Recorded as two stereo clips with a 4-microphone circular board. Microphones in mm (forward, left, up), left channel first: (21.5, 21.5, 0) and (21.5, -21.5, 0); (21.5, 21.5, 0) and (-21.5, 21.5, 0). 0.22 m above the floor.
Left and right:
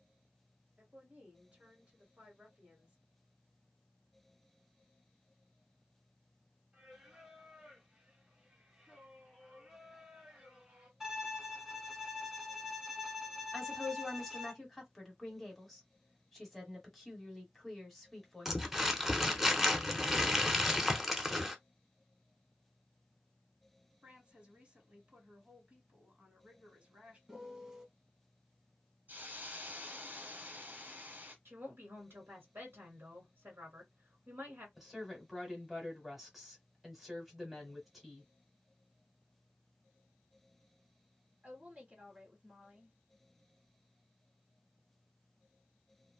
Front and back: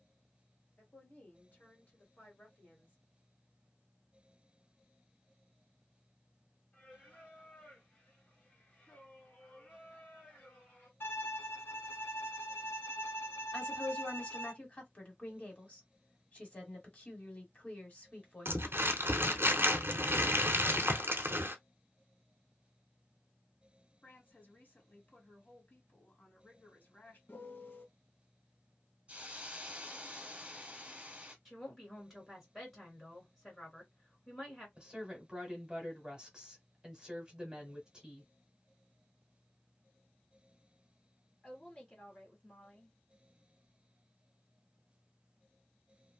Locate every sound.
0.8 s a woman speaking: 40° right, 1.9 m
6.7 s singing: 35° right, 1.4 m
11.0 s a violin: 5° right, 0.8 m
13.5 s a woman speaking: 5° left, 1.3 m
18.4 s crumpling: 175° right, 0.6 m
24.0 s a woman speaking: 35° right, 1.8 m
27.3 s a piano: 15° right, 0.7 m
29.1 s a hiss: 125° right, 0.9 m
31.4 s a woman speaking: 75° right, 1.8 m
34.8 s a woman speaking: 170° right, 1.3 m
41.4 s a woman speaking: 50° right, 1.9 m